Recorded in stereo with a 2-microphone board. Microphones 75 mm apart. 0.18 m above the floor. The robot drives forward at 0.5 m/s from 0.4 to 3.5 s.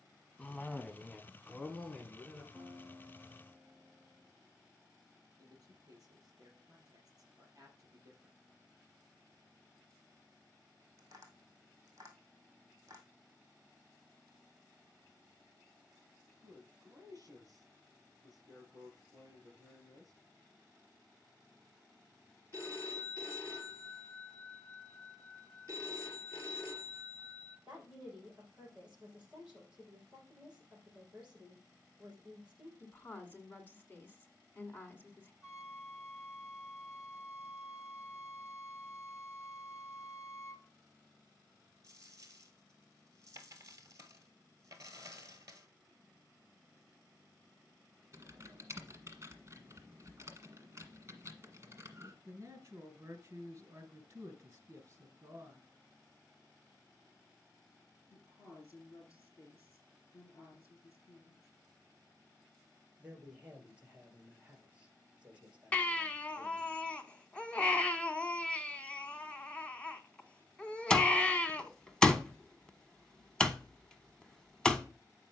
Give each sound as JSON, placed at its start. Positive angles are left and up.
{"t": 0.4, "sound": "a cough", "side_deg": 15, "distance_m": 1.3}
{"t": 2.5, "sound": "a guitar", "side_deg": -55, "distance_m": 6.0}
{"t": 5.4, "sound": "a man speaking", "side_deg": -45, "distance_m": 6.0}
{"t": 11.0, "sound": "tapping", "side_deg": -40, "distance_m": 2.0}
{"t": 16.4, "sound": "a man speaking", "side_deg": -50, "distance_m": 5.5}
{"t": 22.5, "sound": "a phone ringing", "side_deg": 30, "distance_m": 2.5}
{"t": 27.7, "sound": "a woman speaking", "side_deg": -15, "distance_m": 5.5}
{"t": 32.8, "sound": "a woman speaking", "side_deg": 30, "distance_m": 1.4}
{"t": 35.4, "sound": "a flute", "side_deg": 45, "distance_m": 0.7}
{"t": 41.8, "sound": "a dropped coin", "side_deg": -45, "distance_m": 1.1}
{"t": 48.1, "sound": "typing on a keyboard", "side_deg": -35, "distance_m": 1.6}
{"t": 52.2, "sound": "a man speaking", "side_deg": -35, "distance_m": 1.9}
{"t": 58.1, "sound": "a woman speaking", "side_deg": 45, "distance_m": 3.5}
{"t": 63.0, "sound": "a man speaking", "side_deg": -20, "distance_m": 3.0}
{"t": 65.7, "sound": "a baby crying", "side_deg": 15, "distance_m": 0.6}
{"t": 70.9, "sound": "an alarm clock", "side_deg": 10, "distance_m": 0.6}